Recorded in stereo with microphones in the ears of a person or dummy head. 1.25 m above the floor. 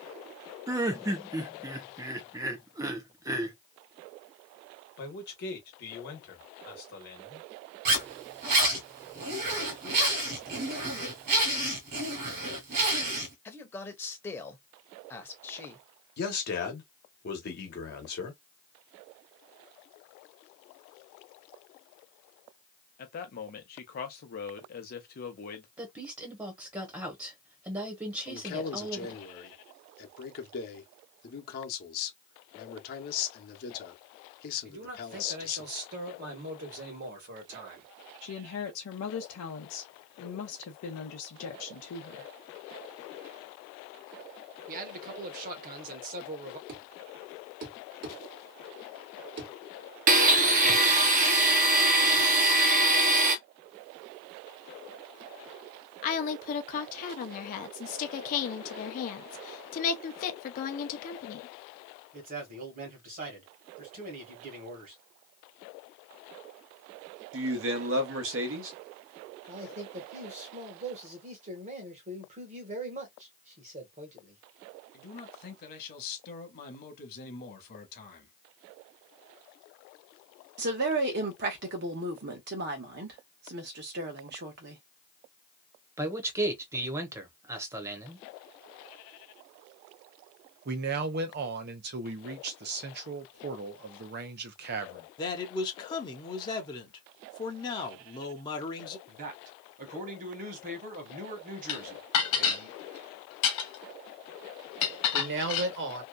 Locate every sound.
0.7 s laughter: 15° right (ahead or behind), 0.5 m
5.0 s a man speaking: 50° left (ahead or behind), 1.1 m
7.8 s a zipper: 55° right (ahead or behind), 1.5 m
13.4 s a man speaking: 15° left (ahead or behind), 0.7 m
16.2 s a man speaking: 55° left (ahead or behind), 1.1 m
23.0 s a man speaking: 45° left (ahead or behind), 0.7 m
25.8 s a woman speaking: 15° right (ahead or behind), 0.8 m
28.3 s a man speaking: 50° left (ahead or behind), 0.8 m
34.6 s a man speaking: 50° right (ahead or behind), 1.3 m
38.2 s a woman speaking: 80° left, 0.6 m
44.7 s a man speaking: 50° right (ahead or behind), 0.9 m
46.7 s a thud: 60° right (ahead or behind), 1.1 m
50.1 s a blender: 45° right (ahead or behind), 0.6 m
56.0 s a woman speaking: 45° left (ahead or behind), 0.5 m
62.1 s a man speaking: 40° right (ahead or behind), 1.4 m
67.3 s a man speaking: 60° right (ahead or behind), 1.0 m
69.5 s a man speaking: 30° right (ahead or behind), 1.1 m
74.9 s a man speaking: 55° left (ahead or behind), 1.3 m
80.6 s a woman speaking: 50° right (ahead or behind), 1.0 m
86.0 s a man speaking: 15° right (ahead or behind), 0.8 m
90.7 s a man speaking: 50° right (ahead or behind), 0.6 m
95.2 s a man speaking: 25° left (ahead or behind), 0.7 m
99.1 s a man speaking: 45° right (ahead or behind), 1.2 m
101.7 s dishes clattering: 65° left (ahead or behind), 1.1 m
105.1 s a man speaking: 65° right (ahead or behind), 1.2 m